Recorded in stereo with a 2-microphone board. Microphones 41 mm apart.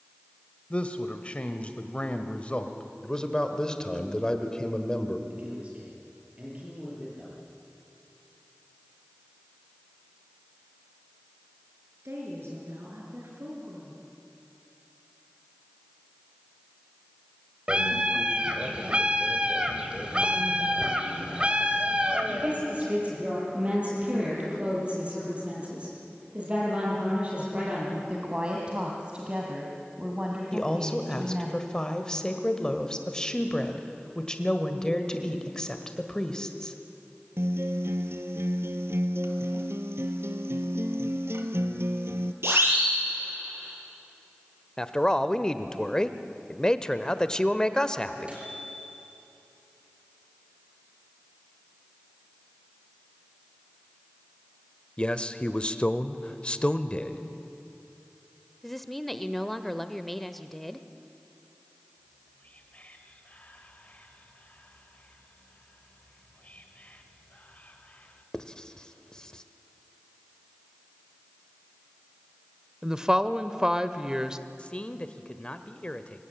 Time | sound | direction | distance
0.7 | a man speaking | 30° left (ahead or behind) | 1.1 m
3.0 | a man speaking | 15° left (ahead or behind) | 1.6 m
5.3 | a man speaking | 35° right (ahead or behind) | 7 m
12.1 | a woman speaking | 75° right (ahead or behind) | 6 m
17.7 | a scream | 25° right (ahead or behind) | 2 m
22.3 | a woman speaking | 30° right (ahead or behind) | 9.5 m
28.1 | a woman speaking | 25° right (ahead or behind) | 2.5 m
30.5 | a woman speaking | 15° left (ahead or behind) | 1.7 m
37.4 | a guitar | 85° right | 1.3 m
42.4 | a siren | 75° right (ahead or behind) | 7 m
44.8 | a man speaking | 20° left (ahead or behind) | 0.8 m
48.3 | a microwave | 30° right (ahead or behind) | 6.5 m
55.0 | a man speaking | 25° left (ahead or behind) | 0.9 m
58.6 | a woman speaking | 5° left (ahead or behind) | 0.8 m
62.0 | whispering | 35° left (ahead or behind) | 1.8 m
68.3 | writing | 15° left (ahead or behind) | 0.8 m
72.8 | a woman speaking | 15° right (ahead or behind) | 0.8 m
74.6 | a man speaking | 30° left (ahead or behind) | 1.0 m